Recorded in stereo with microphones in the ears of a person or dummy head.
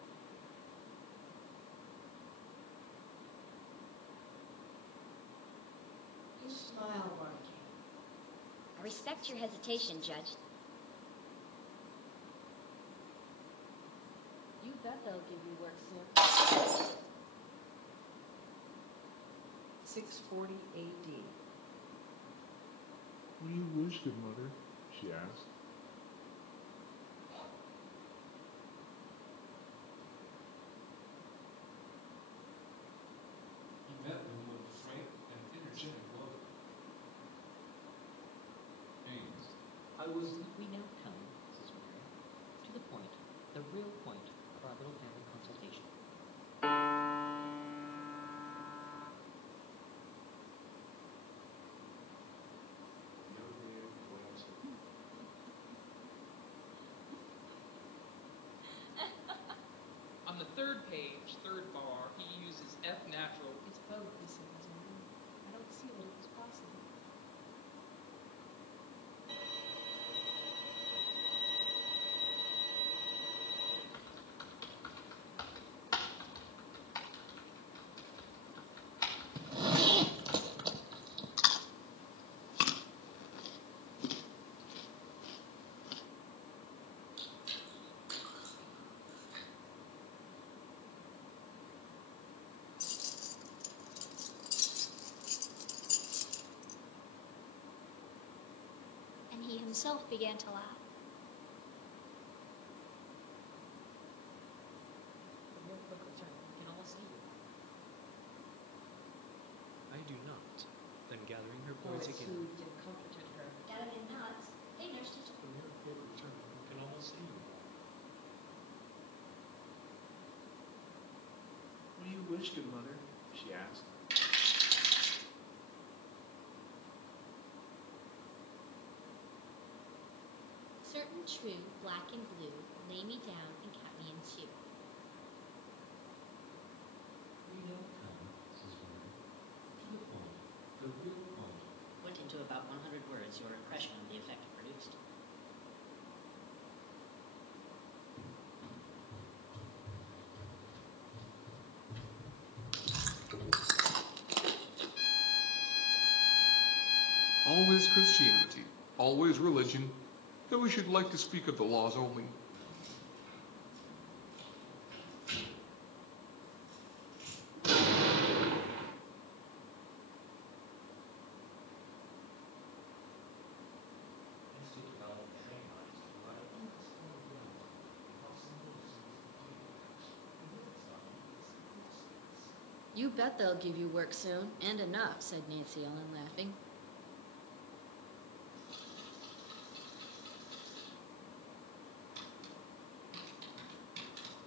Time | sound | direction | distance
6.4 | a woman speaking | 60° right (ahead or behind) | 6.5 m
8.8 | a woman speaking | centre (ahead or behind) | 1.0 m
14.6 | a woman speaking | 25° left (ahead or behind) | 1.0 m
16.2 | breaking glass | 30° right (ahead or behind) | 1.9 m
19.9 | a woman speaking | 45° right (ahead or behind) | 1.1 m
23.4 | a man speaking | 40° left (ahead or behind) | 0.7 m
27.3 | breathing | centre (ahead or behind) | 6.5 m
33.9 | a man speaking | 40° right (ahead or behind) | 8.5 m
39.0 | a man speaking | 15° right (ahead or behind) | 3.5 m
40.6 | a man speaking | 30° left (ahead or behind) | 1.1 m
46.6 | a piano | 5° left (ahead or behind) | 1.6 m
53.2 | a man speaking | 25° right (ahead or behind) | 3.5 m
54.6 | a giggle | 20° right (ahead or behind) | 0.6 m
60.3 | a woman speaking | 45° left (ahead or behind) | 1.9 m
63.6 | a woman speaking | 35° left (ahead or behind) | 2 m
69.3 | a violin | 25° right (ahead or behind) | 1.9 m
73.9 | typing on a keyboard | 20° left (ahead or behind) | 1.7 m
79.3 | a zipper | 20° right (ahead or behind) | 0.7 m
81.4 | chewing | 70° left (ahead or behind) | 0.8 m
87.2 | chewing | 70° right (ahead or behind) | 8.5 m
92.8 | keys jangling | 70° left (ahead or behind) | 0.8 m
99.3 | a woman speaking | 40° left (ahead or behind) | 0.6 m
105.5 | a man speaking | 20° right (ahead or behind) | 1.3 m
109.9 | a man speaking | 55° right (ahead or behind) | 0.6 m
111.8 | a woman speaking | 10° right (ahead or behind) | 7 m
113.7 | a woman speaking | 30° right (ahead or behind) | 7.5 m
115.4 | a man speaking | 60° right (ahead or behind) | 1.9 m
122.0 | a man speaking | 5° left (ahead or behind) | 2 m
124.1 | a rattle | 35° right (ahead or behind) | 3.5 m
130.8 | a woman speaking | 35° right (ahead or behind) | 0.8 m
137.5 | a man speaking | 80° right | 9 m
142.0 | a man speaking | 45° right (ahead or behind) | 1.5 m
148.2 | a cupboard door | 15° right (ahead or behind) | 8 m
152.7 | chewing | 60° right (ahead or behind) | 0.8 m
155.0 | a violin | 55° left (ahead or behind) | 0.7 m
157.4 | a man speaking | 50° left (ahead or behind) | 0.9 m
162.5 | keys jangling | 60° right (ahead or behind) | 5 m
167.6 | an explosion | 70° right (ahead or behind) | 1.8 m
174.5 | a man speaking | 30° right (ahead or behind) | 7.5 m
176.5 | a man speaking | 50° right (ahead or behind) | 7.5 m
182.9 | a woman speaking | 65° right (ahead or behind) | 0.6 m
188.6 | a rattle | 25° right (ahead or behind) | 6 m
192.2 | tapping | 60° right (ahead or behind) | 6 m